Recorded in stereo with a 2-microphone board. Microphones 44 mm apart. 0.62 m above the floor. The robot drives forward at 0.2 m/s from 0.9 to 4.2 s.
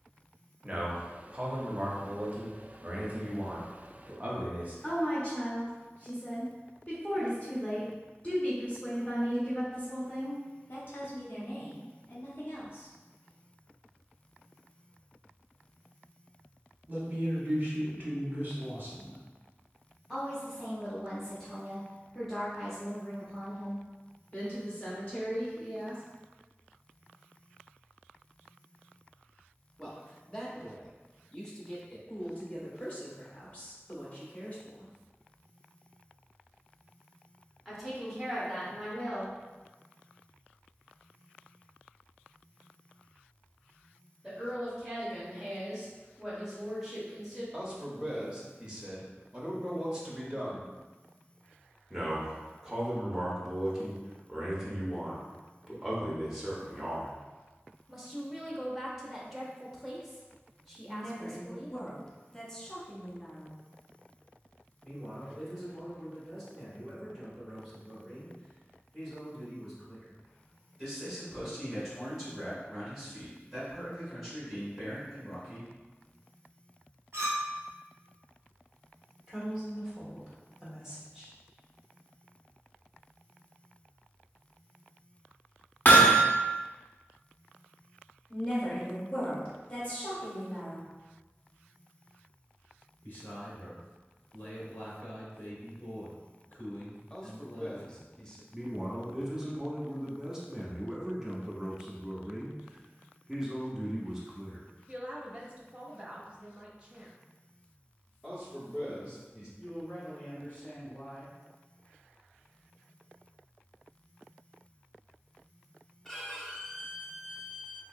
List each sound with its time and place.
0.6 s a man speaking: 30° right (ahead or behind), 0.9 m; by 4.7 s 35° right (ahead or behind), 0.7 m
4.8 s a woman speaking: 30° left (ahead or behind), 1.1 m
10.7 s a woman speaking: 55° left (ahead or behind), 1.0 m
16.9 s a man speaking: 40° right (ahead or behind), 1.6 m
20.1 s a woman speaking: 5° left (ahead or behind), 0.8 m
24.3 s a woman speaking: 35° left (ahead or behind), 1.6 m
29.8 s a man speaking: 15° left (ahead or behind), 0.7 m
32.1 s a woman speaking: 30° left (ahead or behind), 1.4 m
37.6 s a woman speaking: centre (ahead or behind), 1.3 m
44.2 s a woman speaking: 5° right (ahead or behind), 1.4 m
47.5 s a man speaking: 20° right (ahead or behind), 0.8 m
51.9 s a man speaking: 10° right (ahead or behind), 1.0 m
57.9 s a woman speaking: centre (ahead or behind), 0.7 m
60.9 s a woman speaking: 15° left (ahead or behind), 0.8 m
64.8 s a man speaking: 5° left (ahead or behind), 1.8 m
70.8 s a man speaking: centre (ahead or behind), 2.0 m
77.1 s a clink: 65° right (ahead or behind), 1.0 m
79.3 s a woman speaking: 10° right (ahead or behind), 1.3 m
85.8 s hammering: 45° left (ahead or behind), 0.6 m
88.3 s a woman speaking: 30° left (ahead or behind), 1.3 m
93.0 s a man speaking: 45° left (ahead or behind), 1.4 m
97.1 s a man speaking: 20° left (ahead or behind), 0.6 m
98.5 s a man speaking: 10° right (ahead or behind), 0.7 m
104.9 s a woman speaking: 25° right (ahead or behind), 0.6 m
108.2 s a man speaking: 15° left (ahead or behind), 1.3 m
109.6 s a man speaking: 50° left (ahead or behind), 1.4 m
116.0 s a violin: 5° left (ahead or behind), 0.6 m